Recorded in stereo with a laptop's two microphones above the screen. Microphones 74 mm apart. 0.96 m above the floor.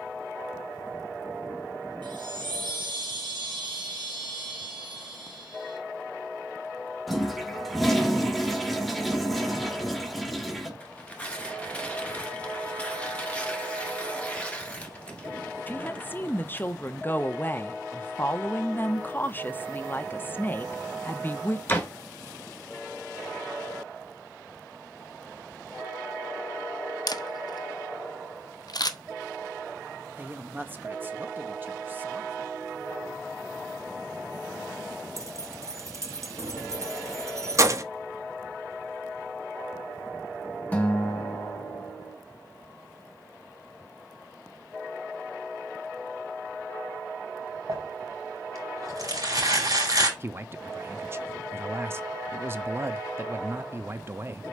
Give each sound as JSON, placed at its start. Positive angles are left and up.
{"t": 2.0, "sound": "a chime", "side_deg": -75, "distance_m": 1.7}
{"t": 7.1, "sound": "a toilet flushing", "side_deg": 0, "distance_m": 1.4}
{"t": 10.8, "sound": "tearing paper", "side_deg": 15, "distance_m": 1.8}
{"t": 15.7, "sound": "a woman speaking", "side_deg": 25, "distance_m": 0.7}
{"t": 21.7, "sound": "a door slam", "side_deg": 20, "distance_m": 1.9}
{"t": 27.1, "sound": "a camera shutter", "side_deg": 55, "distance_m": 0.8}
{"t": 30.2, "sound": "a woman speaking", "side_deg": -25, "distance_m": 1.0}
{"t": 35.2, "sound": "keys jangling", "side_deg": -45, "distance_m": 0.8}
{"t": 40.7, "sound": "a guitar", "side_deg": 15, "distance_m": 1.8}
{"t": 47.7, "sound": "crumpling", "side_deg": -55, "distance_m": 4.5}
{"t": 50.2, "sound": "a man speaking", "side_deg": -35, "distance_m": 0.5}